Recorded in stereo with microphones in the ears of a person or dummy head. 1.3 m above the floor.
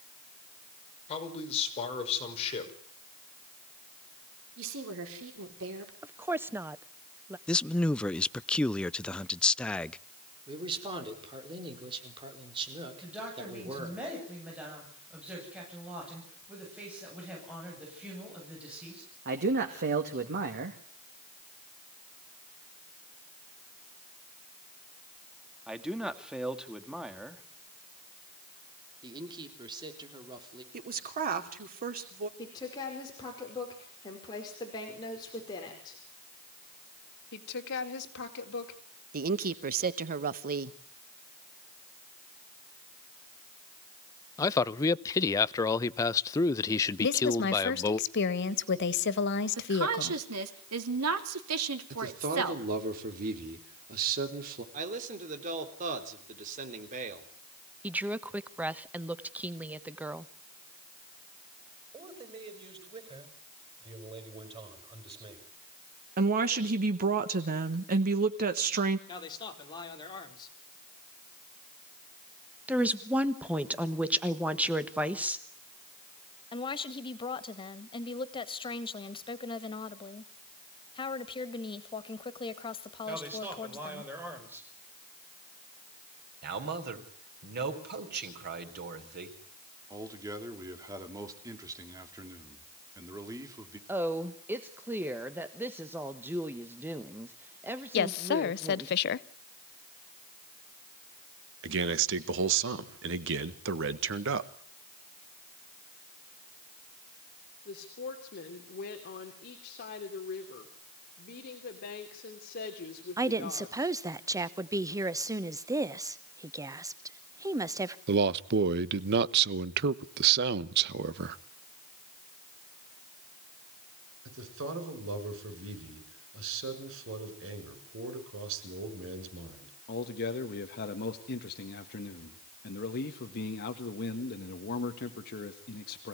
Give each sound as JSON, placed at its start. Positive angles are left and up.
{"t": 1.1, "sound": "a man speaking", "side_deg": 35, "distance_m": 5.5}
{"t": 4.6, "sound": "a woman speaking", "side_deg": -75, "distance_m": 4.5}
{"t": 6.0, "sound": "a woman speaking", "side_deg": -10, "distance_m": 0.9}
{"t": 7.5, "sound": "a man speaking", "side_deg": 5, "distance_m": 0.5}
{"t": 10.5, "sound": "a man speaking", "side_deg": -25, "distance_m": 5.0}
{"t": 13.0, "sound": "a woman speaking", "side_deg": -5, "distance_m": 9.0}
{"t": 19.2, "sound": "a man speaking", "side_deg": -55, "distance_m": 2.0}
{"t": 25.7, "sound": "a man speaking", "side_deg": -5, "distance_m": 2.0}
{"t": 29.0, "sound": "a woman speaking", "side_deg": -25, "distance_m": 3.5}
{"t": 30.7, "sound": "a woman speaking", "side_deg": -45, "distance_m": 3.0}
{"t": 32.4, "sound": "a woman speaking", "side_deg": 25, "distance_m": 5.0}
{"t": 37.3, "sound": "a woman speaking", "side_deg": 65, "distance_m": 3.5}
{"t": 39.1, "sound": "a woman speaking", "side_deg": -45, "distance_m": 1.2}
{"t": 44.4, "sound": "a man speaking", "side_deg": 20, "distance_m": 0.7}
{"t": 47.0, "sound": "a woman speaking", "side_deg": 60, "distance_m": 2.0}
{"t": 49.6, "sound": "a woman speaking", "side_deg": -85, "distance_m": 3.0}
{"t": 51.9, "sound": "a man speaking", "side_deg": -50, "distance_m": 3.0}
{"t": 54.7, "sound": "a man speaking", "side_deg": -45, "distance_m": 3.5}
{"t": 57.8, "sound": "a woman speaking", "side_deg": -10, "distance_m": 1.0}
{"t": 61.9, "sound": "a man speaking", "side_deg": -30, "distance_m": 4.0}
{"t": 66.2, "sound": "a woman speaking", "side_deg": -50, "distance_m": 1.2}
{"t": 69.1, "sound": "a man speaking", "side_deg": 25, "distance_m": 4.0}
{"t": 72.7, "sound": "a woman speaking", "side_deg": -10, "distance_m": 1.4}
{"t": 76.5, "sound": "a woman speaking", "side_deg": 30, "distance_m": 1.9}
{"t": 83.1, "sound": "a man speaking", "side_deg": -10, "distance_m": 6.0}
{"t": 86.4, "sound": "a man speaking", "side_deg": -55, "distance_m": 4.0}
{"t": 89.9, "sound": "a man speaking", "side_deg": -20, "distance_m": 3.0}
{"t": 93.9, "sound": "a woman speaking", "side_deg": -10, "distance_m": 1.2}
{"t": 97.9, "sound": "a woman speaking", "side_deg": 55, "distance_m": 0.7}
{"t": 101.6, "sound": "a man speaking", "side_deg": -65, "distance_m": 1.8}
{"t": 107.7, "sound": "a woman speaking", "side_deg": 50, "distance_m": 3.0}
{"t": 113.2, "sound": "a woman speaking", "side_deg": -15, "distance_m": 1.1}
{"t": 118.1, "sound": "a man speaking", "side_deg": -55, "distance_m": 1.0}
{"t": 124.2, "sound": "a man speaking", "side_deg": -70, "distance_m": 7.5}
{"t": 129.9, "sound": "a man speaking", "side_deg": 50, "distance_m": 1.7}